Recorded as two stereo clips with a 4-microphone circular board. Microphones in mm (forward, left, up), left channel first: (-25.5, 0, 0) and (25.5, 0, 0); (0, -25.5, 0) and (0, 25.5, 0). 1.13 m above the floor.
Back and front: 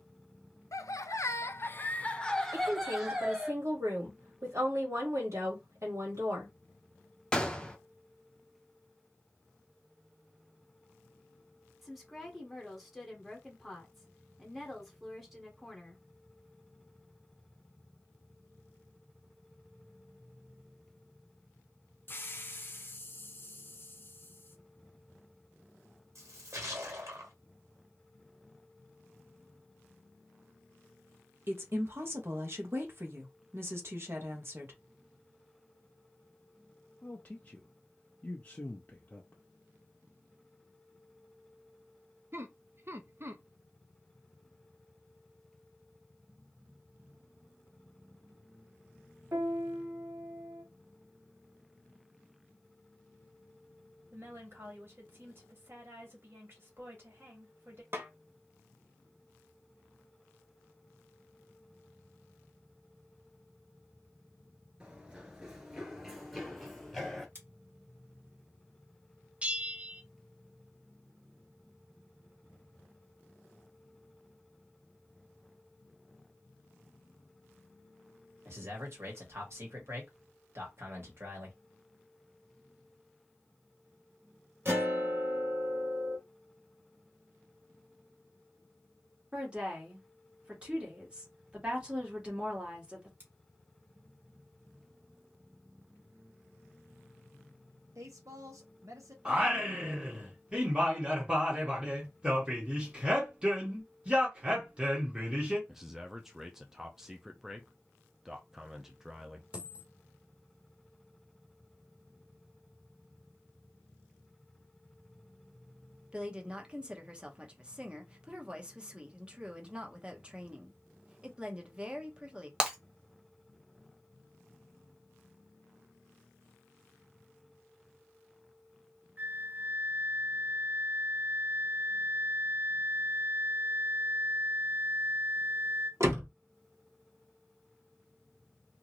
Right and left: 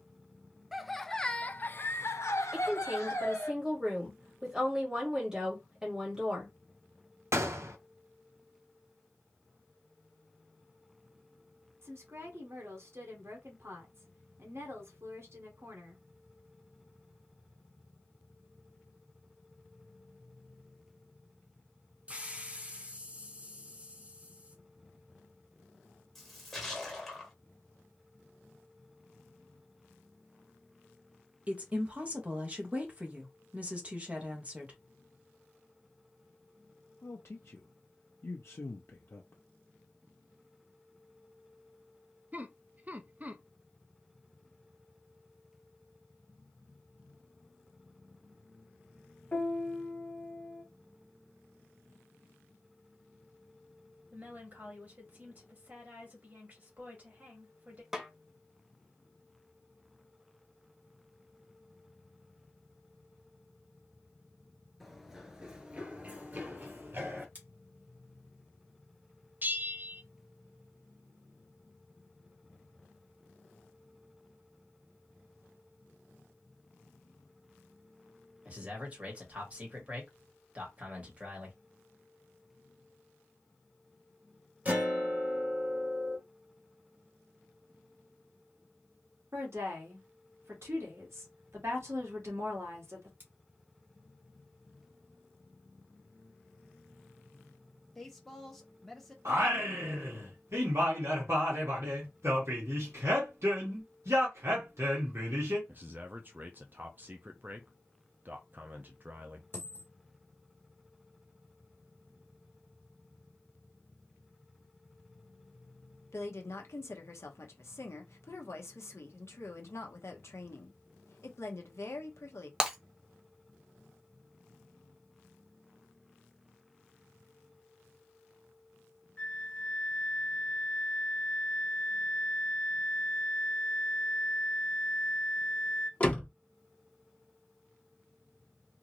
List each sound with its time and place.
0.7 s laughter: 175° left, 0.7 m; by 3.5 s 80° right, 1.1 m
2.5 s a woman speaking: 15° left, 1.6 m
7.3 s a gunshot: 105° left, 0.6 m
11.8 s a woman speaking: 85° left, 1.1 m
22.1 s a hiss: 145° left, 0.6 m
26.1 s a splash: straight ahead, 1.5 m
31.5 s a woman speaking: 30° left, 1.2 m
37.0 s a man speaking: 120° right, 0.6 m
42.3 s laughter: 35° left, 0.6 m
49.3 s a piano: 25° right, 1.4 m
54.1 s a woman speaking: 40° left, 2.5 m
57.9 s a snare drum: 15° left, 0.8 m
64.8 s running footsteps: 5° right, 1.1 m; by 67.2 s 90° left, 1.6 m
67.3 s scissors: 40° left, 2 m
69.4 s a bell: 55° left, 0.6 m
78.5 s a man speaking: 30° left, 2.0 m
84.7 s a guitar: 40° left, 2 m
89.3 s a woman speaking: 65° left, 1.8 m
93.2 s scissors: 45° left, 1.6 m
98.0 s a woman speaking: straight ahead, 1.0 m
99.2 s singing: 70° left, 1.6 m
105.7 s a man speaking: 75° left, 0.6 m
109.5 s a dropped coin: 60° right, 1.6 m
116.1 s a woman speaking: 70° right, 0.9 m
122.6 s breaking glass: 40° left, 0.9 m
129.2 s a flute: 40° right, 0.6 m
136.0 s a door slam: 25° right, 1.1 m